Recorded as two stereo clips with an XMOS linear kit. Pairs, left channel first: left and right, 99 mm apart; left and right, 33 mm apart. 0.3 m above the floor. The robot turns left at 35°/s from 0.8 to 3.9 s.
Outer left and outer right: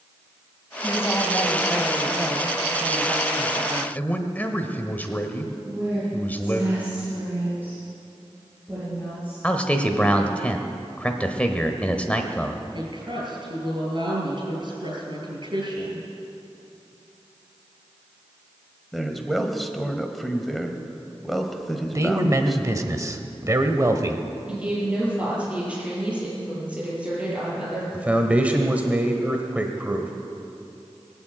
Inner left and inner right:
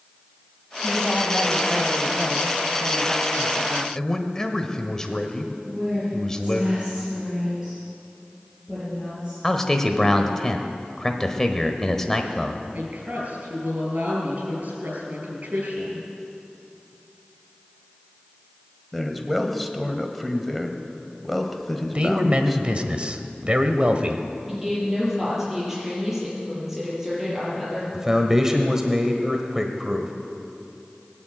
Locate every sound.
0.8 s a woman speaking: 35° left, 1.7 m; by 3.9 s 70° right, 1.7 m
4.0 s a man speaking: 20° left (ahead or behind), 1.1 m
5.7 s a woman speaking: 20° right (ahead or behind), 7 m
9.4 s a man speaking: 15° left (ahead or behind), 1.0 m
12.7 s a woman speaking: 50° right (ahead or behind), 6 m
18.9 s a man speaking: centre (ahead or behind), 1.3 m
21.9 s a man speaking: 30° right (ahead or behind), 1.1 m
24.5 s a woman speaking: 10° right (ahead or behind), 6 m
27.9 s a man speaking: 15° right (ahead or behind), 1.0 m